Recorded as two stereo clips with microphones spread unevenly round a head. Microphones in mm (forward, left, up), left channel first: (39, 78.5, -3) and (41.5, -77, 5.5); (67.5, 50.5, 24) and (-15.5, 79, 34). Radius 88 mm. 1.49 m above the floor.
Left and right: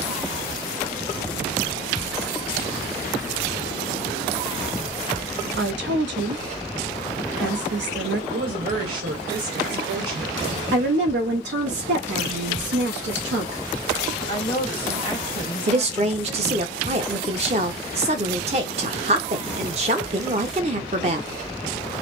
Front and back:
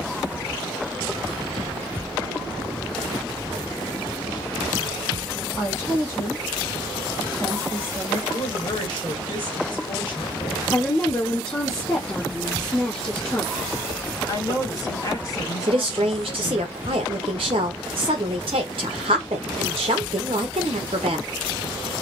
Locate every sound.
5.6 s a woman speaking: 95° right, 0.6 m
8.3 s a woman speaking: 75° right, 1.3 m
10.7 s a woman speaking: 85° right, 0.8 m
14.3 s a woman speaking: 30° left, 1.6 m
15.7 s a woman speaking: 145° right, 0.6 m